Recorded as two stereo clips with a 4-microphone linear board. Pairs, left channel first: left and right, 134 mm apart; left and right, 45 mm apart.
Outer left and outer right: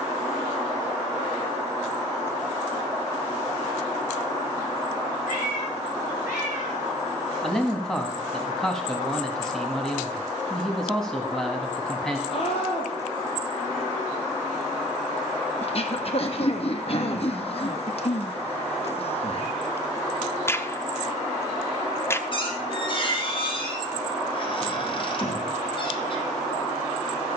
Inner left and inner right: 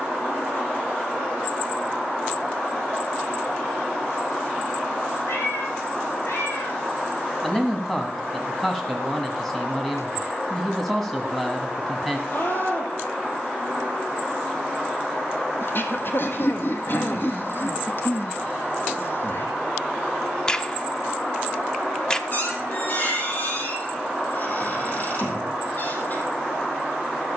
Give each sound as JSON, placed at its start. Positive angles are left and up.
{"t": 5.3, "sound": "a cat meowing", "side_deg": 85, "distance_m": 9.0}
{"t": 7.4, "sound": "a man speaking", "side_deg": 5, "distance_m": 1.5}
{"t": 12.3, "sound": "a scream", "side_deg": 45, "distance_m": 8.0}
{"t": 15.6, "sound": "throat clearing", "side_deg": 50, "distance_m": 1.3}
{"t": 20.5, "sound": "a crack", "side_deg": 20, "distance_m": 1.0}
{"t": 22.3, "sound": "a squeak", "side_deg": 40, "distance_m": 4.5}